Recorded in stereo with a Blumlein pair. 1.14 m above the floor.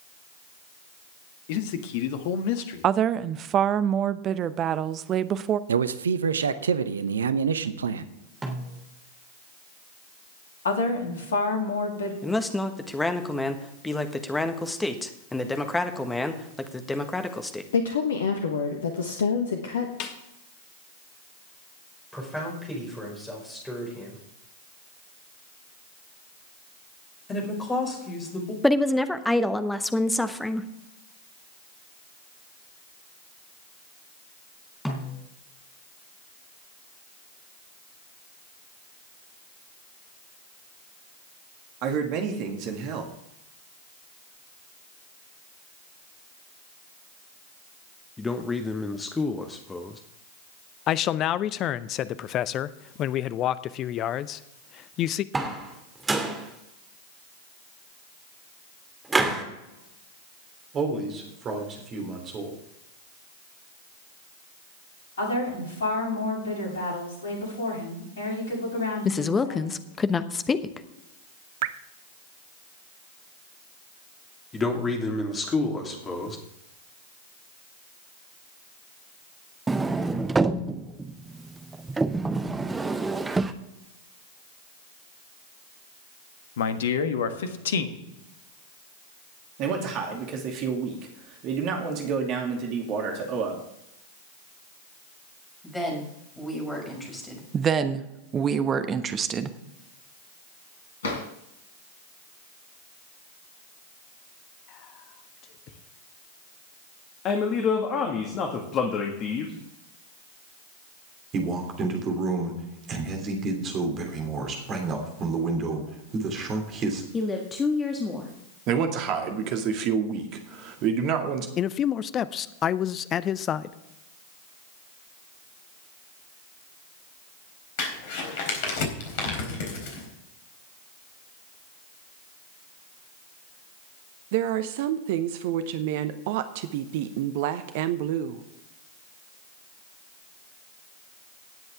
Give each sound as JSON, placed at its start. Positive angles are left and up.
{"t": 1.5, "sound": "a man speaking", "azimuth_deg": 50, "distance_m": 1.4}
{"t": 2.8, "sound": "a woman speaking", "azimuth_deg": -30, "distance_m": 0.7}
{"t": 5.7, "sound": "a man speaking", "azimuth_deg": -70, "distance_m": 0.8}
{"t": 8.4, "sound": "a snare drum", "azimuth_deg": -10, "distance_m": 3.5}
{"t": 10.7, "sound": "a woman speaking", "azimuth_deg": 70, "distance_m": 2.5}
{"t": 12.2, "sound": "a man speaking", "azimuth_deg": 10, "distance_m": 1.5}
{"t": 17.7, "sound": "a woman speaking", "azimuth_deg": 65, "distance_m": 1.2}
{"t": 20.0, "sound": "a snare drum", "azimuth_deg": 40, "distance_m": 1.3}
{"t": 22.1, "sound": "a man speaking", "azimuth_deg": 5, "distance_m": 5.0}
{"t": 27.3, "sound": "a woman speaking", "azimuth_deg": 20, "distance_m": 5.0}
{"t": 28.6, "sound": "a woman speaking", "azimuth_deg": 5, "distance_m": 1.0}
{"t": 34.9, "sound": "a snare drum", "azimuth_deg": 5, "distance_m": 4.0}
{"t": 41.8, "sound": "a man speaking", "azimuth_deg": -40, "distance_m": 2.5}
{"t": 48.2, "sound": "a man speaking", "azimuth_deg": 10, "distance_m": 1.0}
{"t": 50.9, "sound": "a man speaking", "azimuth_deg": 35, "distance_m": 0.6}
{"t": 55.3, "sound": "a door slam", "azimuth_deg": -15, "distance_m": 2.5}
{"t": 60.7, "sound": "a man speaking", "azimuth_deg": -25, "distance_m": 3.5}
{"t": 65.2, "sound": "a woman speaking", "azimuth_deg": 65, "distance_m": 8.5}
{"t": 69.0, "sound": "a woman speaking", "azimuth_deg": 15, "distance_m": 0.9}
{"t": 71.6, "sound": "dripping", "azimuth_deg": -55, "distance_m": 0.6}
{"t": 74.5, "sound": "a man speaking", "azimuth_deg": 20, "distance_m": 3.0}
{"t": 79.7, "sound": "a sliding door", "azimuth_deg": -10, "distance_m": 0.9}
{"t": 86.6, "sound": "a man speaking", "azimuth_deg": 60, "distance_m": 1.5}
{"t": 89.6, "sound": "a man speaking", "azimuth_deg": -40, "distance_m": 2.5}
{"t": 95.6, "sound": "a woman speaking", "azimuth_deg": 5, "distance_m": 5.5}
{"t": 97.5, "sound": "a woman speaking", "azimuth_deg": -25, "distance_m": 1.0}
{"t": 101.0, "sound": "a drawer", "azimuth_deg": 65, "distance_m": 3.5}
{"t": 104.7, "sound": "whispering", "azimuth_deg": 35, "distance_m": 1.7}
{"t": 107.2, "sound": "a man speaking", "azimuth_deg": 30, "distance_m": 1.9}
{"t": 111.3, "sound": "a man speaking", "azimuth_deg": -30, "distance_m": 3.0}
{"t": 117.1, "sound": "a woman speaking", "azimuth_deg": 15, "distance_m": 1.6}
{"t": 118.7, "sound": "a man speaking", "azimuth_deg": -40, "distance_m": 2.0}
{"t": 121.6, "sound": "a man speaking", "azimuth_deg": 25, "distance_m": 0.6}
{"t": 127.8, "sound": "crumpling", "azimuth_deg": 50, "distance_m": 4.0}
{"t": 134.3, "sound": "a woman speaking", "azimuth_deg": -50, "distance_m": 0.8}